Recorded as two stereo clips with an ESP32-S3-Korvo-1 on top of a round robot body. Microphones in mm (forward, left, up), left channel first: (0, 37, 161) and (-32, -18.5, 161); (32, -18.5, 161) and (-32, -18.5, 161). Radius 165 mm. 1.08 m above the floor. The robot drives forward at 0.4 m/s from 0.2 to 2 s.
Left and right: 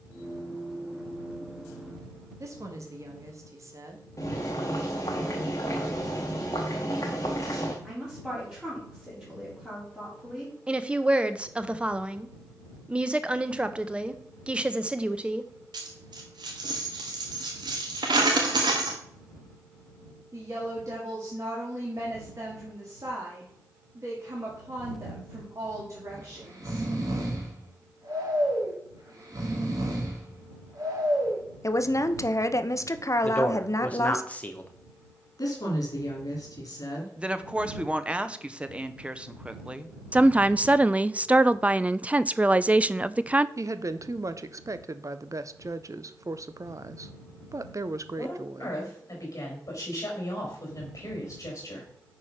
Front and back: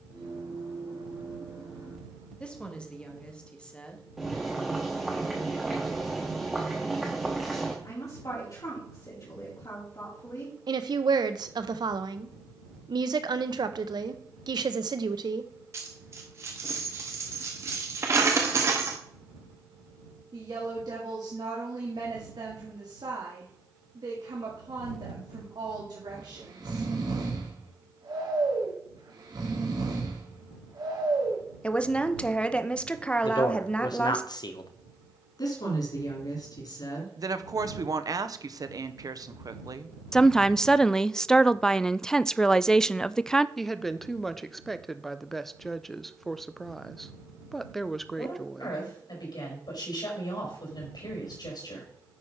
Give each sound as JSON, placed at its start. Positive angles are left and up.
{"t": 2.4, "sound": "a woman speaking", "azimuth_deg": -75, "distance_m": 1.4}
{"t": 4.2, "sound": "boiling", "azimuth_deg": 95, "distance_m": 0.5}
{"t": 7.8, "sound": "a woman speaking", "azimuth_deg": -30, "distance_m": 4.0}
{"t": 10.7, "sound": "a woman speaking", "azimuth_deg": 165, "distance_m": 0.7}
{"t": 15.7, "sound": "a dropped coin", "azimuth_deg": -130, "distance_m": 0.9}
{"t": 20.3, "sound": "a woman speaking", "azimuth_deg": -165, "distance_m": 2.0}
{"t": 26.1, "sound": "snoring", "azimuth_deg": -155, "distance_m": 1.8}
{"t": 31.6, "sound": "a woman speaking", "azimuth_deg": 70, "distance_m": 0.9}
{"t": 33.2, "sound": "a man speaking", "azimuth_deg": -10, "distance_m": 1.0}
{"t": 35.4, "sound": "a woman speaking", "azimuth_deg": 25, "distance_m": 3.5}
{"t": 37.2, "sound": "a woman speaking", "azimuth_deg": 170, "distance_m": 0.9}
{"t": 40.1, "sound": "a woman speaking", "azimuth_deg": -75, "distance_m": 0.5}
{"t": 43.6, "sound": "a woman speaking", "azimuth_deg": -85, "distance_m": 0.7}
{"t": 48.2, "sound": "a woman speaking", "azimuth_deg": 15, "distance_m": 4.0}